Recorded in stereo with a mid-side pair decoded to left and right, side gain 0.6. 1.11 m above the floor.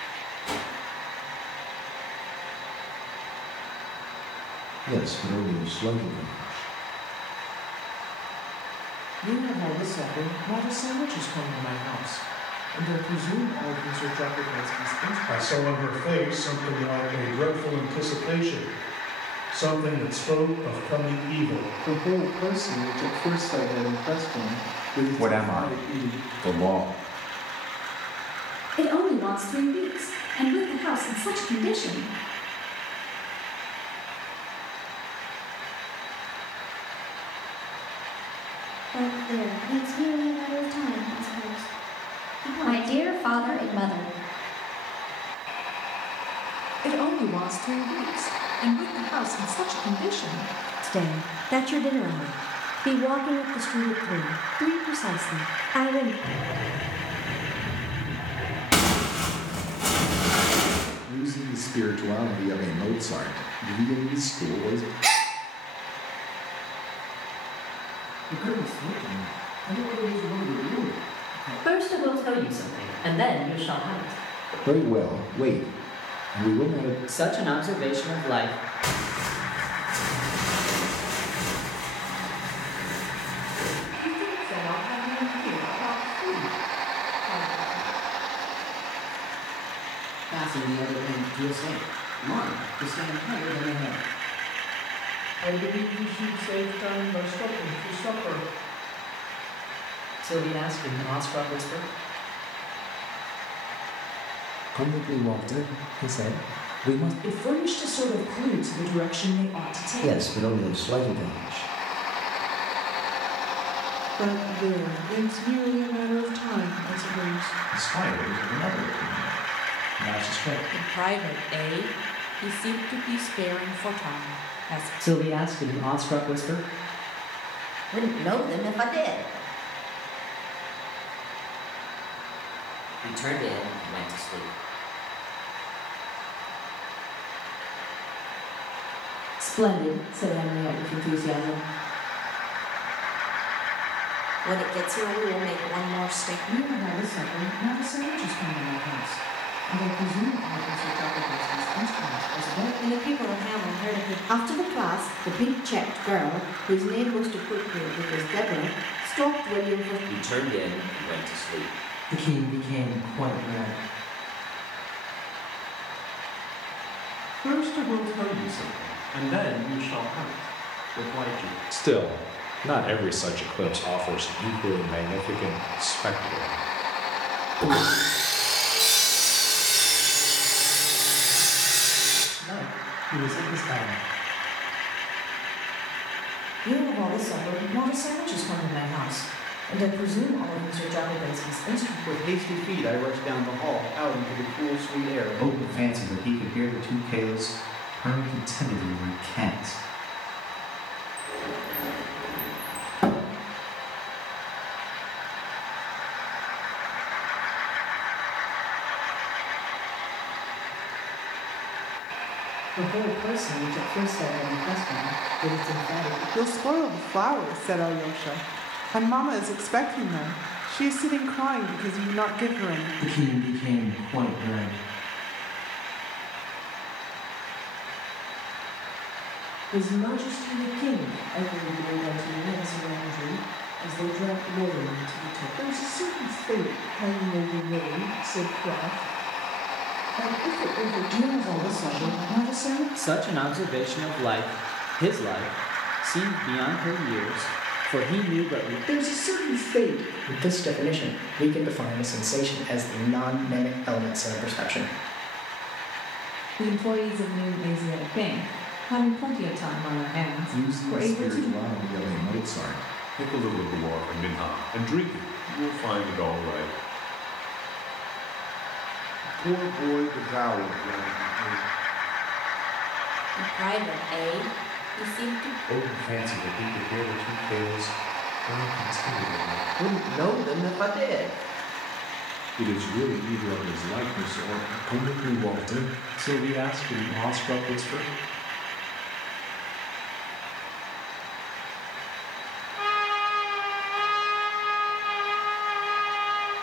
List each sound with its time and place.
0.5 s a whoosh: straight ahead, 0.8 m
4.9 s a man speaking: 40° right, 0.7 m
9.2 s a woman speaking: 70° left, 0.9 m
15.3 s a man speaking: 50° left, 1.1 m
21.9 s a man speaking: 25° left, 0.8 m
25.2 s a man speaking: 15° right, 0.9 m
28.8 s a woman speaking: 20° left, 0.9 m
38.9 s a woman speaking: 10° left, 0.9 m
42.6 s a woman speaking: 40° left, 0.9 m
46.8 s a woman speaking: 65° left, 0.5 m
50.8 s a woman speaking: 5° left, 0.5 m
56.2 s breathing: 15° left, 1.0 m
58.7 s tearing paper: 5° left, 1.1 m
61.1 s a man speaking: 10° left, 0.7 m
65.0 s a gasp: 35° right, 0.7 m
68.3 s a man speaking: 10° left, 1.4 m
71.7 s a woman speaking: 60° left, 1.1 m
74.7 s a man speaking: 5° left, 0.6 m
77.1 s a man speaking: 10° left, 0.9 m
78.8 s tearing paper: 60° left, 1.1 m
84.0 s a woman speaking: 50° left, 1.1 m
90.3 s a man speaking: 65° left, 1.4 m
95.4 s a woman speaking: 45° left, 1.2 m
100.2 s a man speaking: straight ahead, 1.0 m
104.8 s a man speaking: 60° left, 0.6 m
107.2 s a woman speaking: 5° left, 1.1 m
110.0 s a man speaking: 50° right, 0.7 m
114.2 s a woman speaking: 65° right, 0.5 m
117.7 s a man speaking: 5° left, 1.3 m
120.7 s a woman speaking: 60° left, 0.5 m
125.0 s a man speaking: 20° left, 0.6 m
127.9 s a woman speaking: 35° right, 0.7 m
133.0 s a man speaking: 55° left, 1.0 m
139.4 s a woman speaking: 70° left, 1.4 m
144.4 s a woman speaking: 5° left, 0.9 m
146.5 s a woman speaking: 70° left, 1.4 m
152.8 s a woman speaking: 10° left, 0.8 m
154.3 s a woman speaking: 5° left, 0.8 m
160.1 s a man speaking: 70° right, 0.6 m
162.1 s a woman speaking: 5° left, 1.2 m
167.4 s a woman speaking: 50° left, 1.2 m
171.7 s a man speaking: straight ahead, 0.7 m
177.6 s sawing: 10° right, 0.7 m
182.4 s a man speaking: 70° left, 1.4 m
186.7 s a woman speaking: 45° left, 1.1 m
192.1 s a man speaking: straight ahead, 0.9 m
195.4 s a man speaking: 5° left, 1.4 m
201.2 s a sliding door: 10° left, 0.8 m
212.8 s a man speaking: straight ahead, 1.2 m
216.3 s a woman speaking: 20° right, 0.5 m
223.0 s a woman speaking: 70° left, 1.4 m
229.7 s a woman speaking: 70° left, 1.3 m
235.6 s a woman speaking: 20° right, 0.7 m
241.1 s a woman speaking: 30° left, 0.8 m
243.0 s a man speaking: 20° right, 0.5 m
248.9 s a woman speaking: 15° left, 1.0 m
250.3 s a man speaking: straight ahead, 0.8 m
256.6 s a woman speaking: 25° left, 0.6 m
260.5 s a man speaking: 35° right, 0.8 m
263.2 s a man speaking: 45° left, 0.8 m
269.2 s a man speaking: 15° left, 0.8 m
273.4 s a woman speaking: 10° left, 0.9 m
275.7 s a man speaking: 70° left, 1.0 m
279.8 s a woman speaking: 30° right, 0.6 m
282.6 s a man speaking: 5° left, 0.6 m
284.9 s a man speaking: 5° left, 0.8 m
286.2 s a man speaking: 20° right, 0.8 m
292.8 s a trumpet: 10° left, 1.3 m